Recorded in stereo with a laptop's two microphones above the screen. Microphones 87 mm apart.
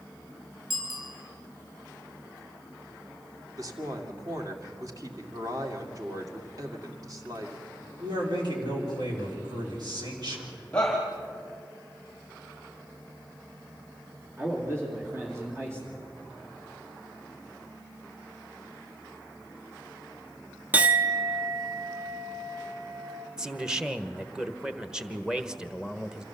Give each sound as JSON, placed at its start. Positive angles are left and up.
{"t": 0.7, "sound": "a bicycle bell", "side_deg": 0, "distance_m": 4.5}
{"t": 3.6, "sound": "a woman speaking", "side_deg": -45, "distance_m": 2.0}
{"t": 8.0, "sound": "a man speaking", "side_deg": -60, "distance_m": 3.5}
{"t": 10.7, "sound": "a shout", "side_deg": 10, "distance_m": 1.7}
{"t": 14.4, "sound": "a man speaking", "side_deg": -35, "distance_m": 2.0}
{"t": 20.7, "sound": "a clink", "side_deg": -25, "distance_m": 0.7}
{"t": 23.4, "sound": "a man speaking", "side_deg": -5, "distance_m": 1.2}